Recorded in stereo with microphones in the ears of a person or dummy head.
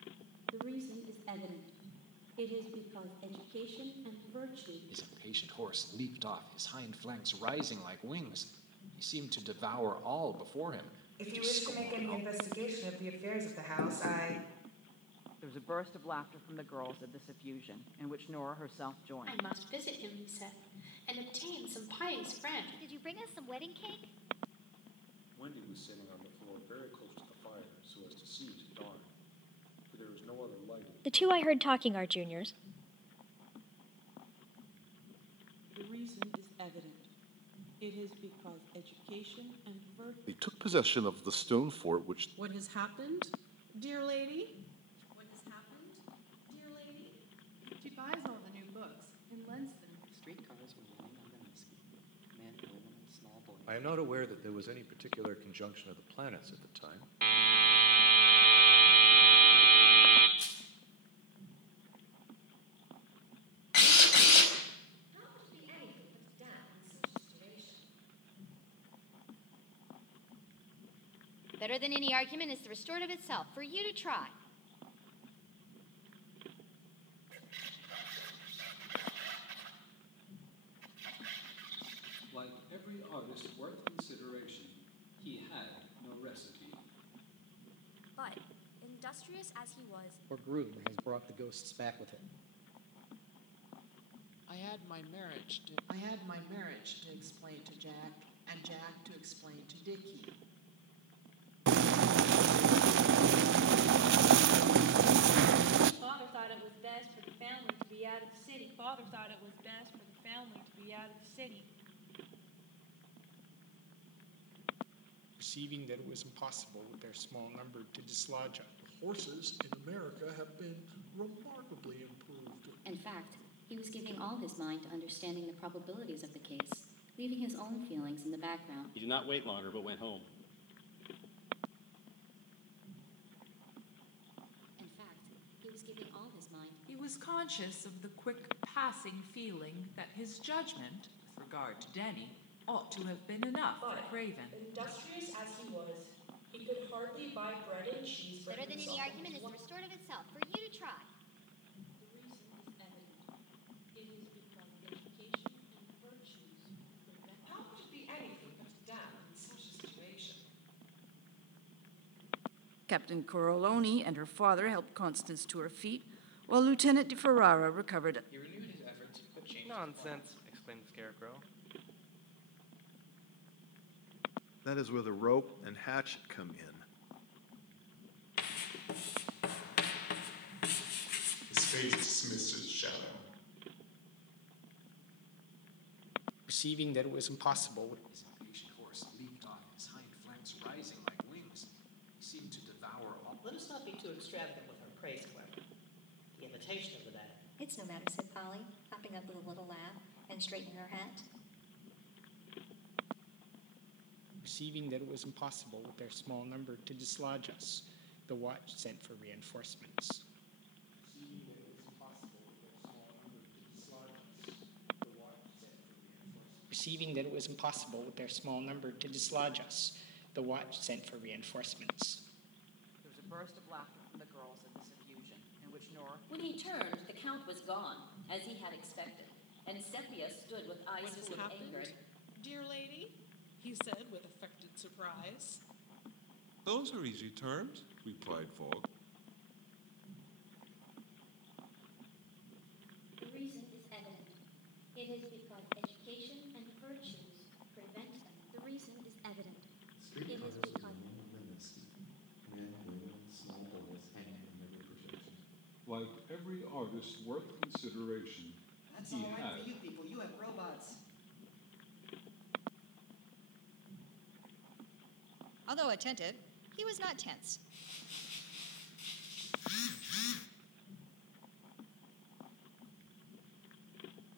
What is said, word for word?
The reason is evident. It is because education and virtue... His impatient horse leaped off, his hind flanks rising like wings. He seemed to devour all before him. If you wish to make any investigation of the affairs of the house, I... There was a burst of laughter from the girls at this effusion, in which Nora herself joined. I must visit him, he said, and obtain some pious friend. Did you bring us some wedding cake? Wendy was sitting on the floor very close to the fire so as to see to dawn, for there was no other light. The two I heard talking are juniors. The reason is evident. It is because education and virtue... They took possession of the stone fort, which... What has happened, dear lady? What has happened, dear lady? She buys all the new books and lends them. Streetcars were running on the Nisky. Men, women, and small boys. I am not aware that there was any particular conjunction of the planets at the time. Better than any argument is the restorative itself, for you to try. Like every artist worth consideration, he had no recipe. But, industrious as he was... Or Groom has brought the ghosts back with him. I had my marriage to... I had my marriage to explain to Jack, and Jack to explain to Dickie. Father thought it was best for the family to be out of the city. Father thought it was best for the family to be out of the city. Perceiving that it was impossible with their small number to dislodge us. The horses in America have been remarkably improved. In fact, he was giving all his mind to understanding the probabilities of the case, leaving his own feelings in the background. He did not wait longer, but went home. He was conscious of the quick passing feeling that his judgment, with regard to Denny, ought to have been enough but, for Craven. Industrious as he was, he could hardly buy bread and cheese for Better than any argument is the restorative itself, for you to try. The reason is evident. It is because education and virtues prevent... How could it be anything but damn in such a situation? Captain Coroloni and her father helped Constance to her feet, while Lieutenant de Ferrara recovered... He renewed his efforts, but changed... Nonsense, exclaimed the Scarecrow. That is where the rope and hatchet come in. His face dismissed his shadow. Perceiving that it was impossible... His impatient horse leaped off, his hind flanks rising like wings. He seemed to devour all... Let us not be too extravagant with our praise, however. The invitation of the day. It's no matter, said Polly, hopping up with a little laugh and straightening her hat. Perceiving that it was impossible with their small number to dislodge us, the watch sent for reinforcements. Perceiving that it was impossible with their small number to dislodge us, the watch sent for reinforcements. Perceiving that it was impossible with their small number to dislodge us, the watch sent for reinforcements. There was a burst of laughter from the girls at this effusion, in which Nora... When he turned, the Count was gone, as he had expected, and Sepia stood with eyes full of anger. Dear lady, he said with affected surprise. Those are easy terms, replied Fogg. The reason is evident. It is because education and virtues prevent them. The reason is evident. It is because... Men, women, small boys, hanging in every profession. Like every artist worth consideration, That's he all right had. For you people. You have robots. Although attentive, he was not tense.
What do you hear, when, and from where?
0.5 s a woman speaking: 35° right (ahead or behind), 3 m
4.9 s a man speaking: 20° right (ahead or behind), 2.0 m
11.2 s a woman speaking: 15° right (ahead or behind), 7.5 m
13.8 s knocking: 70° left (ahead or behind), 2.5 m
15.4 s a woman speaking: 10° left (ahead or behind), 0.7 m
19.3 s a woman speaking: 15° left (ahead or behind), 6 m
22.8 s a woman speaking: 5° right (ahead or behind), 1.2 m
25.4 s a man speaking: 25° left (ahead or behind), 3 m
31.1 s a woman speaking: centre (ahead or behind), 0.5 m
35.8 s a woman speaking: 30° right (ahead or behind), 2 m
40.3 s a man speaking: 30° right (ahead or behind), 0.5 m
42.4 s a woman speaking: 50° right (ahead or behind), 1.2 m
45.1 s a woman speaking: 60° left (ahead or behind), 5 m
47.8 s a woman speaking: 45° right (ahead or behind), 3.5 m
50.1 s a man speaking: centre (ahead or behind), 4.5 m
53.7 s a man speaking: 45° right (ahead or behind), 1.3 m
57.2 s a buzzer: 45° right (ahead or behind), 1.3 m
60.4 s crushing: 75° left (ahead or behind), 8.5 m
63.7 s a drill: 65° left (ahead or behind), 5.5 m
65.1 s a woman speaking: 35° right (ahead or behind), 7 m
71.6 s a woman speaking: 10° left (ahead or behind), 1.3 m
77.3 s a squeak: 55° right (ahead or behind), 3.5 m
82.3 s a man speaking: 30° left (ahead or behind), 4.5 m
88.2 s a woman speaking: 70° left (ahead or behind), 1.5 m
90.3 s a man speaking: 50° right (ahead or behind), 0.9 m
94.5 s a woman speaking: 50° left (ahead or behind), 1.0 m
95.9 s a woman speaking: 55° right (ahead or behind), 3 m
101.7 s boiling: 60° right (ahead or behind), 0.6 m
106.0 s a woman speaking: 35° right (ahead or behind), 4 m
108.8 s a woman speaking: 10° right (ahead or behind), 3 m
115.4 s a man speaking: 65° right (ahead or behind), 1.7 m
118.8 s a man speaking: 75° right (ahead or behind), 2.5 m
122.8 s a woman speaking: 10° right (ahead or behind), 4 m
128.9 s a man speaking: 25° left (ahead or behind), 1.8 m
134.8 s a woman speaking: 60° right (ahead or behind), 2 m
136.9 s a woman speaking: 55° left (ahead or behind), 1.9 m
143.8 s a woman speaking: 25° right (ahead or behind), 9 m
148.5 s a woman speaking: 10° right (ahead or behind), 2.5 m
152.0 s a woman speaking: 30° left (ahead or behind), 7.5 m
157.5 s a woman speaking: 35° left (ahead or behind), 7 m
162.9 s a woman speaking: 55° right (ahead or behind), 0.6 m
168.3 s a man speaking: 55° left (ahead or behind), 4.5 m
169.6 s a man speaking: 5° right (ahead or behind), 1.3 m
174.7 s a man speaking: 60° left (ahead or behind), 0.9 m
178.4 s writing: 50° left (ahead or behind), 1.3 m
181.5 s a man speaking: 65° left (ahead or behind), 7 m
186.5 s a man speaking: 70° left (ahead or behind), 1.3 m
188.1 s a man speaking: 75° left (ahead or behind), 3.5 m
193.4 s a man speaking: 30° left (ahead or behind), 4.5 m
197.6 s a woman speaking: 15° left (ahead or behind), 4.5 m
204.4 s a man speaking: 60° right (ahead or behind), 0.7 m
211.0 s a man speaking: 35° left (ahead or behind), 5.5 m
216.7 s a man speaking: 45° right (ahead or behind), 2 m
223.0 s a woman speaking: 15° right (ahead or behind), 2 m
226.3 s a woman speaking: 30° left (ahead or behind), 3.5 m
231.0 s a woman speaking: 50° left (ahead or behind), 2.0 m
236.7 s a man speaking: 75° right (ahead or behind), 1.2 m
243.2 s a woman speaking: 5° left (ahead or behind), 7 m
248.5 s a woman speaking: 65° right (ahead or behind), 1.8 m
249.9 s a man speaking: 80° left, 5 m
255.9 s a man speaking: 15° left (ahead or behind), 3 m
258.9 s a man speaking: 45° left (ahead or behind), 4.5 m
265.7 s a woman speaking: 65° right (ahead or behind), 0.8 m
267.7 s crumpling: 45° left (ahead or behind), 7 m
269.5 s a phone buzzing: 75° left (ahead or behind), 1.2 m